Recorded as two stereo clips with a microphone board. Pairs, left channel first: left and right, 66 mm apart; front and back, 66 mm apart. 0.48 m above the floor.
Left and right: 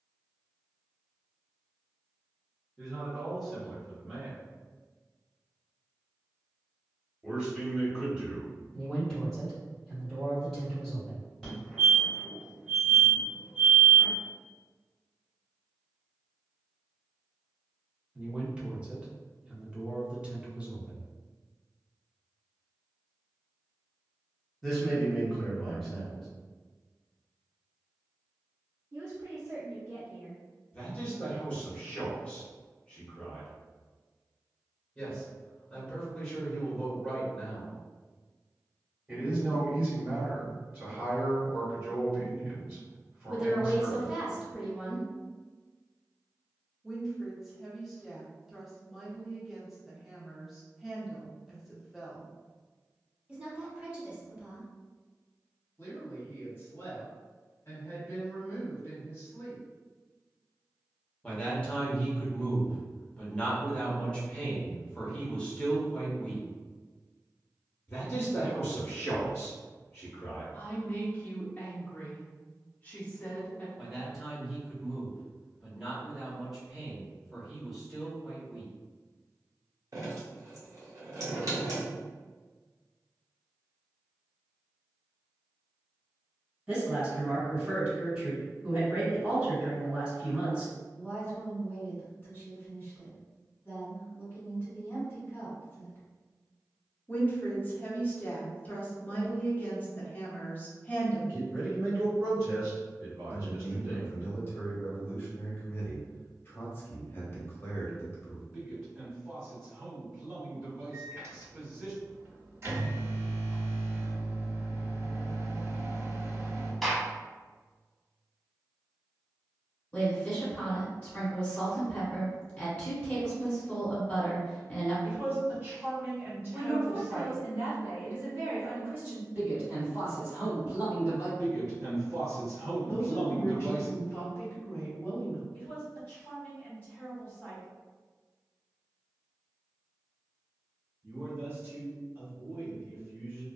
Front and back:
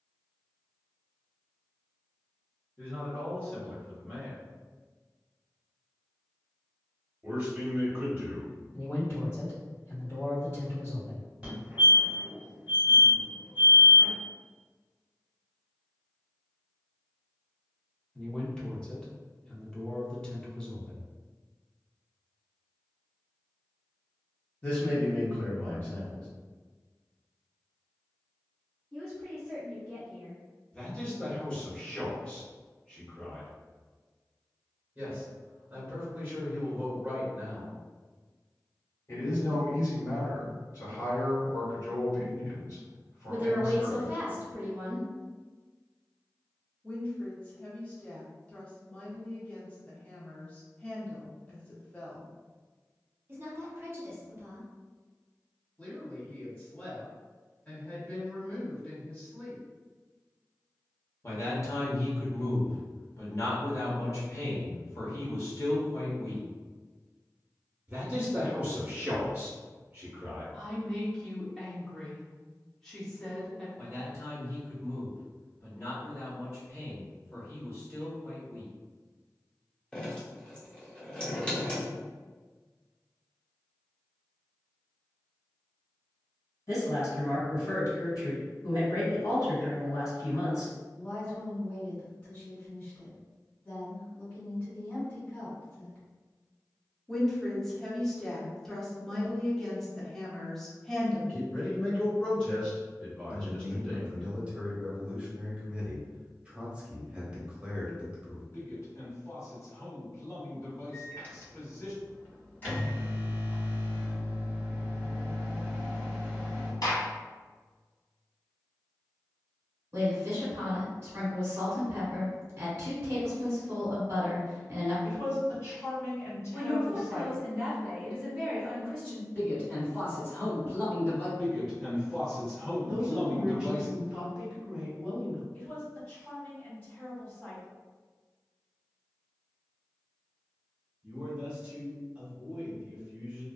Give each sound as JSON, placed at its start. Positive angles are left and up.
{"t": 2.8, "sound": "a man speaking", "azimuth_deg": 5, "distance_m": 1.1}
{"t": 7.2, "sound": "a man speaking", "azimuth_deg": -155, "distance_m": 1.2}
{"t": 8.7, "sound": "a man speaking", "azimuth_deg": 5, "distance_m": 1.5}
{"t": 11.4, "sound": "a fire alarm", "azimuth_deg": 155, "distance_m": 1.8}
{"t": 18.1, "sound": "a man speaking", "azimuth_deg": -55, "distance_m": 0.7}
{"t": 24.6, "sound": "a man speaking", "azimuth_deg": 10, "distance_m": 0.9}
{"t": 28.9, "sound": "a woman speaking", "azimuth_deg": -90, "distance_m": 0.8}
{"t": 30.7, "sound": "a man speaking", "azimuth_deg": 55, "distance_m": 1.4}
{"t": 35.0, "sound": "a man speaking", "azimuth_deg": 155, "distance_m": 1.3}
{"t": 39.1, "sound": "a man speaking", "azimuth_deg": -10, "distance_m": 1.6}
{"t": 43.3, "sound": "a woman speaking", "azimuth_deg": -160, "distance_m": 0.8}
{"t": 46.8, "sound": "a woman speaking", "azimuth_deg": -5, "distance_m": 0.7}
{"t": 53.3, "sound": "a woman speaking", "azimuth_deg": -150, "distance_m": 1.0}
{"t": 55.8, "sound": "a woman speaking", "azimuth_deg": 50, "distance_m": 1.8}
{"t": 61.2, "sound": "a man speaking", "azimuth_deg": 25, "distance_m": 1.1}
{"t": 67.9, "sound": "a man speaking", "azimuth_deg": 130, "distance_m": 0.9}
{"t": 70.5, "sound": "a woman speaking", "azimuth_deg": 75, "distance_m": 0.8}
{"t": 73.8, "sound": "a man speaking", "azimuth_deg": -5, "distance_m": 1.8}
{"t": 79.9, "sound": "dripping", "azimuth_deg": -75, "distance_m": 1.2}
{"t": 86.7, "sound": "a woman speaking", "azimuth_deg": -20, "distance_m": 1.9}
{"t": 90.9, "sound": "a woman speaking", "azimuth_deg": 60, "distance_m": 1.7}
{"t": 97.1, "sound": "a woman speaking", "azimuth_deg": 75, "distance_m": 0.7}
{"t": 101.3, "sound": "a man speaking", "azimuth_deg": -70, "distance_m": 1.4}
{"t": 103.3, "sound": "a man speaking", "azimuth_deg": 115, "distance_m": 0.9}
{"t": 108.5, "sound": "a man speaking", "azimuth_deg": 10, "distance_m": 1.7}
{"t": 110.9, "sound": "a microwave", "azimuth_deg": -55, "distance_m": 1.6}
{"t": 116.8, "sound": "a gunshot", "azimuth_deg": 5, "distance_m": 0.8}
{"t": 119.9, "sound": "a woman speaking", "azimuth_deg": 145, "distance_m": 1.1}
{"t": 125.0, "sound": "a woman speaking", "azimuth_deg": -25, "distance_m": 1.9}
{"t": 126.5, "sound": "a woman speaking", "azimuth_deg": -115, "distance_m": 1.1}
{"t": 129.3, "sound": "a man speaking", "azimuth_deg": -45, "distance_m": 1.8}
{"t": 131.4, "sound": "a man speaking", "azimuth_deg": -85, "distance_m": 1.6}
{"t": 132.9, "sound": "a woman speaking", "azimuth_deg": 105, "distance_m": 1.1}
{"t": 135.5, "sound": "a woman speaking", "azimuth_deg": 45, "distance_m": 1.6}
{"t": 141.0, "sound": "a man speaking", "azimuth_deg": -115, "distance_m": 1.0}